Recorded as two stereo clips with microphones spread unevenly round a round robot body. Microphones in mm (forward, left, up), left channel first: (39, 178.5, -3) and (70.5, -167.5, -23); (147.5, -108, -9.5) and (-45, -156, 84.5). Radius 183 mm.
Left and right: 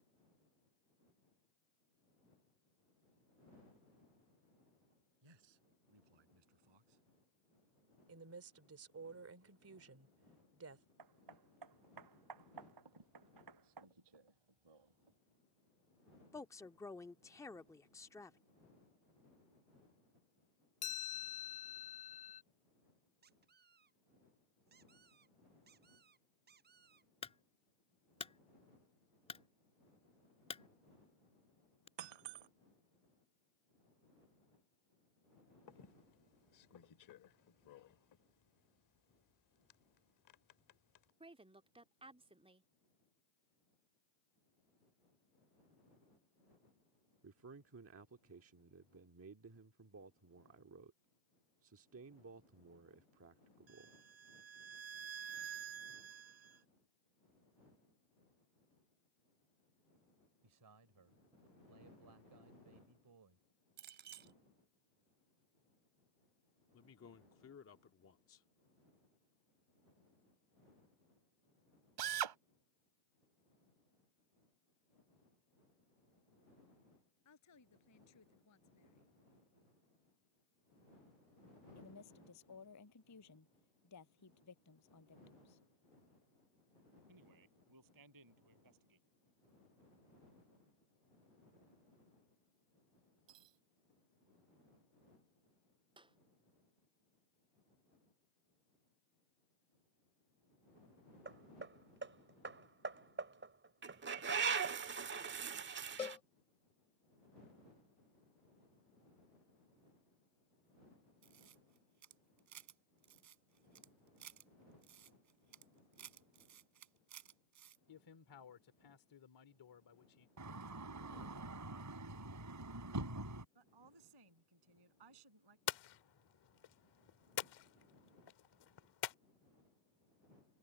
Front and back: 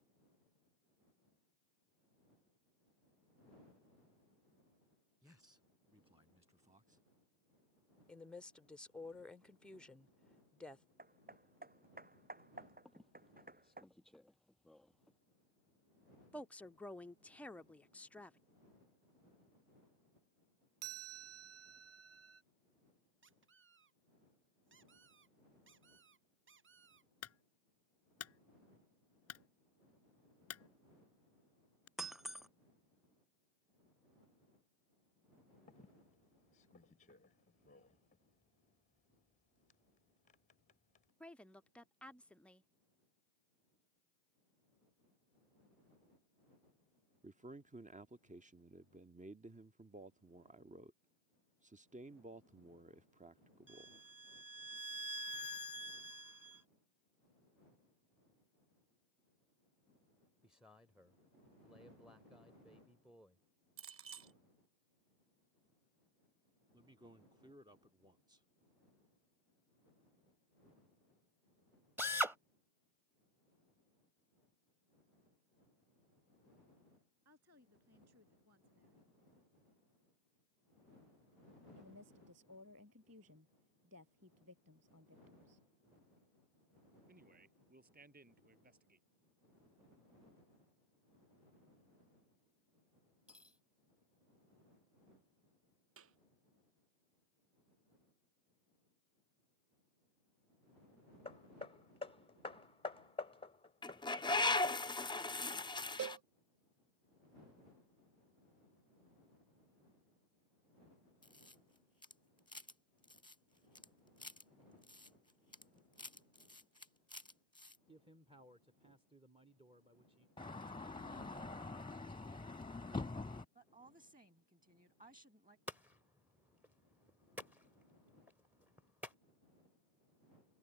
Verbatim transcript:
Yes, replied Mister Fox. In the midst of disorder and confusion, death... Squeaky chair. Oh. Folks are growing terribly extravagant. Squeaky chair. Rolling. Raven looked up absently. Referring to an application that had been made to him from Baltimore, I wrote, "Sustain Baltimore if practicable." Beside her lay a black-eyed baby boy. Let me go and clear it up at once. I'll tell you the plain truth at once, Mary. In the midst of disorder and confusion, death heaped victims on victims. Anyway, we'll stand in to investigate. Give him power to pass through the mighty door by which he... But all the same, he continued, I shouldn't like...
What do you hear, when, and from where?
5.2 s a man speaking: 85° right; by 7.0 s 110° right
8.1 s a woman speaking: 50° right
11.0 s hammering: 125° right
12.8 s a squeak: 75° right
16.3 s a woman speaking: 15° left
20.8 s a chime: 165° left
23.2 s a squeak: 150° right
27.2 s a clunk: 20° left
32.0 s breaking glass: 80° right
35.7 s a squeak: 60° left
41.2 s a woman speaking: 25° right
47.2 s a man speaking: 90° right
53.7 s a violin: 80° right
60.4 s a man speaking: 65° right
63.8 s a clink: 145° right
66.7 s a man speaking: 95° left
72.0 s a drill: 75° right
77.2 s a woman speaking: 145° left
81.8 s a woman speaking: 145° left
87.1 s a man speaking: 125° right
93.3 s cutlery clinking: 85° right
96.0 s a clap: 165° right
101.2 s hammering: 30° right
103.8 s a bird: 35° right
106.0 s a cowbell: 170° left
111.2 s a camera shutter: 45° right
117.9 s a man speaking: 110° left
120.4 s a door slam: 45° right
123.5 s a woman speaking: 110° right
125.7 s hammering: 100° left